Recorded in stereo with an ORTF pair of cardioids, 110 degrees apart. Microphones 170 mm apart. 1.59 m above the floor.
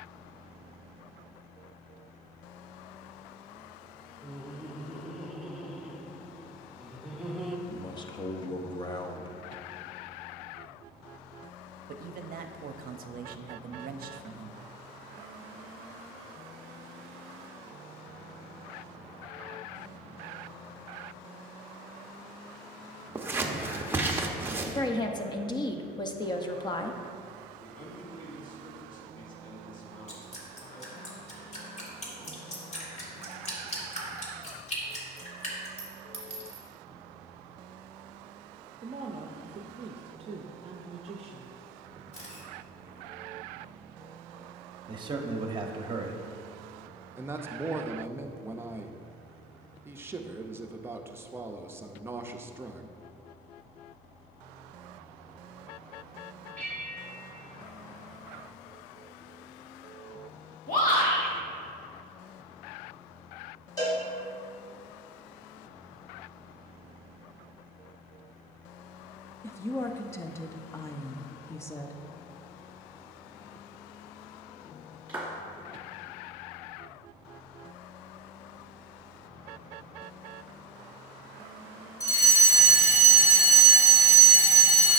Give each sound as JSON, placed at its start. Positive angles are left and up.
{"t": 4.2, "sound": "laughter", "azimuth_deg": 0, "distance_m": 0.9}
{"t": 7.7, "sound": "a man speaking", "azimuth_deg": 25, "distance_m": 0.8}
{"t": 11.9, "sound": "a man speaking", "azimuth_deg": -55, "distance_m": 0.6}
{"t": 23.1, "sound": "scissors", "azimuth_deg": -10, "distance_m": 0.7}
{"t": 24.8, "sound": "a woman speaking", "azimuth_deg": 25, "distance_m": 0.7}
{"t": 27.6, "sound": "a man speaking", "azimuth_deg": 45, "distance_m": 2.0}
{"t": 30.1, "sound": "dripping", "azimuth_deg": 40, "distance_m": 1.8}
{"t": 35.8, "sound": "a clink", "azimuth_deg": -15, "distance_m": 1.9}
{"t": 38.8, "sound": "a woman speaking", "azimuth_deg": -35, "distance_m": 0.6}
{"t": 42.1, "sound": "a camera shutter", "azimuth_deg": 40, "distance_m": 2.5}
{"t": 44.9, "sound": "a man speaking", "azimuth_deg": -25, "distance_m": 0.9}
{"t": 47.2, "sound": "a man speaking", "azimuth_deg": -15, "distance_m": 0.6}
{"t": 56.6, "sound": "a bell", "azimuth_deg": 5, "distance_m": 1.5}
{"t": 60.7, "sound": "a shout", "azimuth_deg": 50, "distance_m": 1.6}
{"t": 63.8, "sound": "a cowbell", "azimuth_deg": 20, "distance_m": 2.0}
{"t": 69.4, "sound": "a woman speaking", "azimuth_deg": 15, "distance_m": 0.6}
{"t": 75.1, "sound": "a clap", "azimuth_deg": -10, "distance_m": 2.0}
{"t": 82.0, "sound": "a fire alarm", "azimuth_deg": 20, "distance_m": 2.5}